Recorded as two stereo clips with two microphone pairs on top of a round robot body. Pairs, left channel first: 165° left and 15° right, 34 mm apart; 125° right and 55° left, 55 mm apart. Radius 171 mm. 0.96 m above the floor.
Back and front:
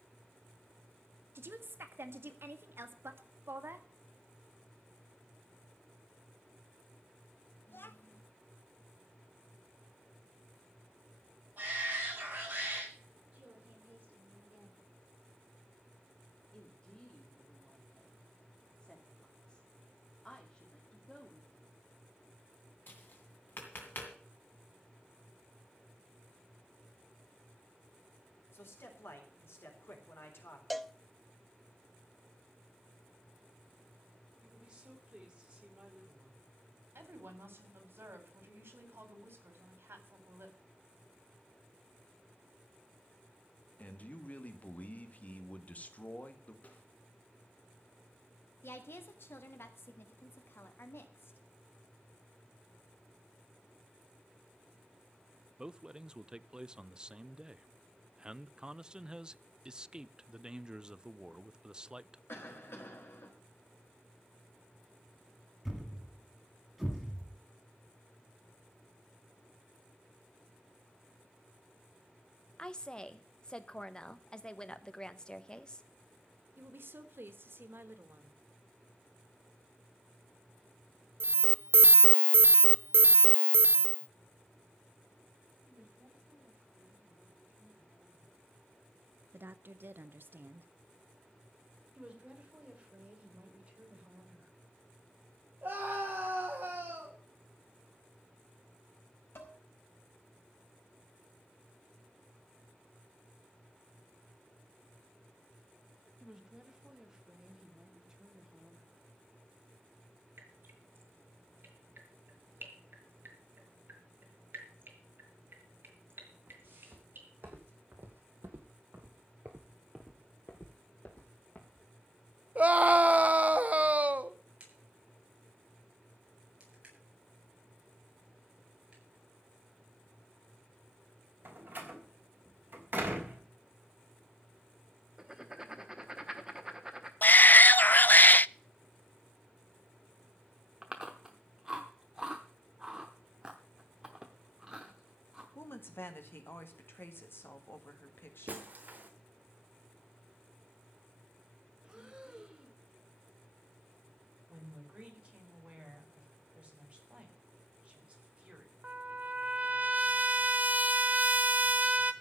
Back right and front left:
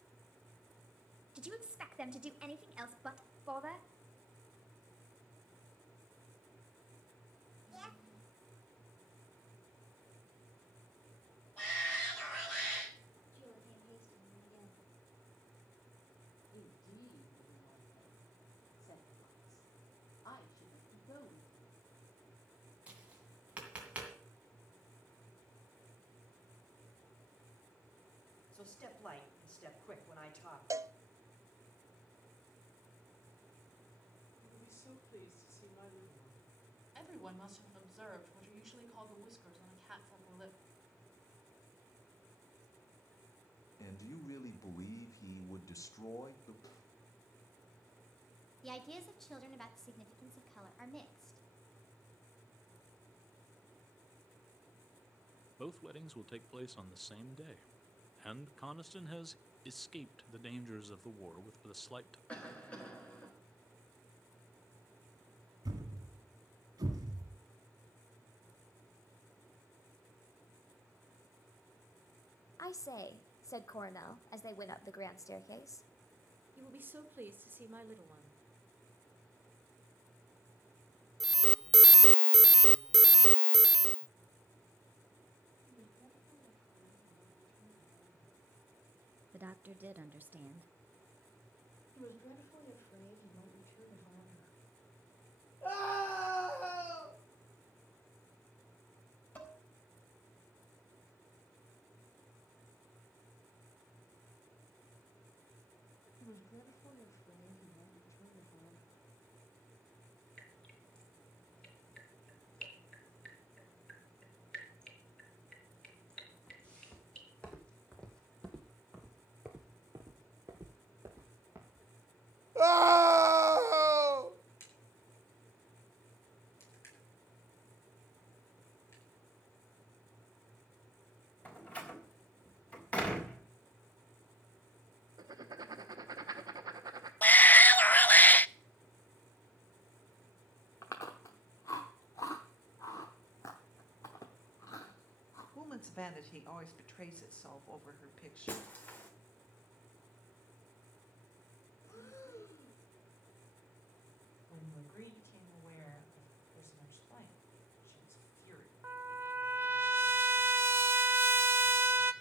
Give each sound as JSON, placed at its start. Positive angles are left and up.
{"t": 1.4, "sound": "a woman speaking", "azimuth_deg": -20, "distance_m": 1.9}
{"t": 7.7, "sound": "a child speaking", "azimuth_deg": 140, "distance_m": 1.2}
{"t": 11.6, "sound": "a shout", "azimuth_deg": -60, "distance_m": 8.0}
{"t": 13.3, "sound": "a woman speaking", "azimuth_deg": -70, "distance_m": 9.5}
{"t": 16.5, "sound": "a woman speaking", "azimuth_deg": -125, "distance_m": 2.5}
{"t": 22.9, "sound": "tapping", "azimuth_deg": 125, "distance_m": 2.5}
{"t": 28.5, "sound": "a man speaking", "azimuth_deg": 165, "distance_m": 4.0}
{"t": 30.7, "sound": "a cowbell", "azimuth_deg": 70, "distance_m": 0.8}
{"t": 34.4, "sound": "a woman speaking", "azimuth_deg": -80, "distance_m": 5.0}
{"t": 37.0, "sound": "a woman speaking", "azimuth_deg": -35, "distance_m": 4.0}
{"t": 43.8, "sound": "a man speaking", "azimuth_deg": -150, "distance_m": 1.8}
{"t": 46.6, "sound": "a snare drum", "azimuth_deg": -150, "distance_m": 2.0}
{"t": 48.6, "sound": "a woman speaking", "azimuth_deg": 155, "distance_m": 2.0}
{"t": 55.6, "sound": "a man speaking", "azimuth_deg": -45, "distance_m": 0.7}
{"t": 62.3, "sound": "a cough", "azimuth_deg": 165, "distance_m": 4.5}
{"t": 65.7, "sound": "a thud", "azimuth_deg": 70, "distance_m": 1.6}
{"t": 72.6, "sound": "a woman speaking", "azimuth_deg": -130, "distance_m": 1.4}
{"t": 76.6, "sound": "a woman speaking", "azimuth_deg": 0, "distance_m": 1.8}
{"t": 81.2, "sound": "an alarm", "azimuth_deg": -30, "distance_m": 0.5}
{"t": 85.7, "sound": "a woman speaking", "azimuth_deg": -50, "distance_m": 8.5}
{"t": 89.3, "sound": "a woman speaking", "azimuth_deg": -5, "distance_m": 0.7}
{"t": 92.0, "sound": "a woman speaking", "azimuth_deg": -80, "distance_m": 5.0}
{"t": 95.6, "sound": "a scream", "azimuth_deg": -65, "distance_m": 4.0}
{"t": 99.3, "sound": "dishes clattering", "azimuth_deg": 170, "distance_m": 4.0}
{"t": 106.2, "sound": "a woman speaking", "azimuth_deg": -95, "distance_m": 2.5}
{"t": 110.4, "sound": "dripping", "azimuth_deg": -45, "distance_m": 3.0}
{"t": 116.5, "sound": "footsteps", "azimuth_deg": -50, "distance_m": 4.0}
{"t": 122.5, "sound": "a scream", "azimuth_deg": 25, "distance_m": 1.2}
{"t": 124.6, "sound": "a crack", "azimuth_deg": -75, "distance_m": 7.5}
{"t": 131.4, "sound": "a door slam", "azimuth_deg": -55, "distance_m": 4.0}
{"t": 135.2, "sound": "writing", "azimuth_deg": 55, "distance_m": 0.9}
{"t": 137.2, "sound": "a shout", "azimuth_deg": -175, "distance_m": 0.6}
{"t": 140.8, "sound": "chewing", "azimuth_deg": -90, "distance_m": 0.6}
{"t": 145.6, "sound": "a woman speaking", "azimuth_deg": 170, "distance_m": 2.5}
{"t": 148.5, "sound": "breaking glass", "azimuth_deg": -60, "distance_m": 0.9}
{"t": 151.8, "sound": "breathing", "azimuth_deg": -85, "distance_m": 1.5}
{"t": 154.5, "sound": "a woman speaking", "azimuth_deg": -75, "distance_m": 4.0}
{"t": 158.8, "sound": "a trumpet", "azimuth_deg": 15, "distance_m": 1.3}